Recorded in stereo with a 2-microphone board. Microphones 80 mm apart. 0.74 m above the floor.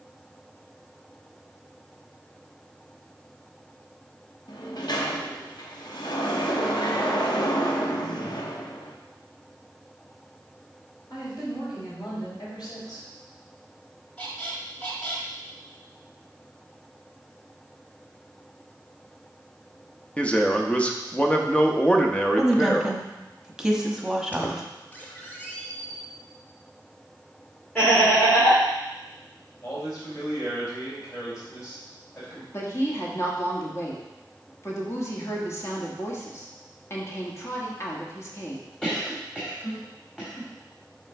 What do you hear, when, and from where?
4.5 s a sliding door: 60° left (ahead or behind), 0.9 m
11.1 s a woman speaking: 60° left (ahead or behind), 4 m
14.2 s a squeak: 15° left (ahead or behind), 2.0 m
20.2 s a man speaking: 15° left (ahead or behind), 0.7 m
22.4 s a woman speaking: 5° right (ahead or behind), 1.1 m
24.3 s a squeak: 20° left (ahead or behind), 1.2 m
27.8 s laughter: 15° left (ahead or behind), 1.8 m
29.6 s a man speaking: 40° left (ahead or behind), 3.5 m
32.5 s a woman speaking: 35° left (ahead or behind), 1.4 m
38.8 s a cough: 10° left (ahead or behind), 1.4 m